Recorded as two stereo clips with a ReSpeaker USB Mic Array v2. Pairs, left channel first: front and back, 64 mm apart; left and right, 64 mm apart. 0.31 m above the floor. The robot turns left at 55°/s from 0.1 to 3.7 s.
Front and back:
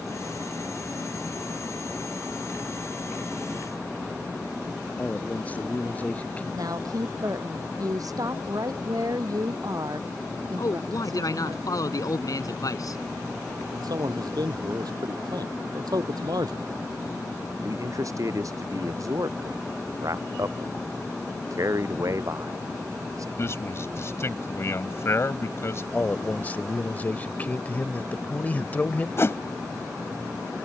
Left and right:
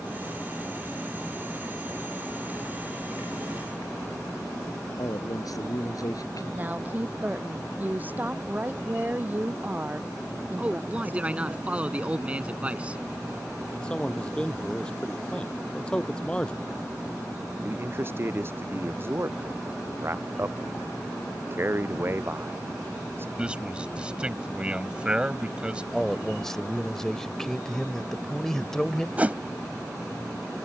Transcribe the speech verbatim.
Now, Keith Burton, you stop right where you are. Oh, why did I not follow the old man's advice? Someone who's been here is pretty frank. Let's hope it's Marty. The interstate is to be absorbed, wrapped up, carried away by. This was distinctly unfair because all at once the realization came to him that the pony had thrown him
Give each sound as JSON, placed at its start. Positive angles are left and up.
{"t": 5.0, "sound": "a man speaking", "azimuth_deg": 65}
{"t": 6.5, "sound": "a woman speaking", "azimuth_deg": -155}
{"t": 10.6, "sound": "a man speaking", "azimuth_deg": -20}
{"t": 13.7, "sound": "a man speaking", "azimuth_deg": 165}
{"t": 17.6, "sound": "a man speaking", "azimuth_deg": -145}
{"t": 23.4, "sound": "a man speaking", "azimuth_deg": -25}
{"t": 25.9, "sound": "a man speaking", "azimuth_deg": 15}
{"t": 29.2, "sound": "a whoosh", "azimuth_deg": -30}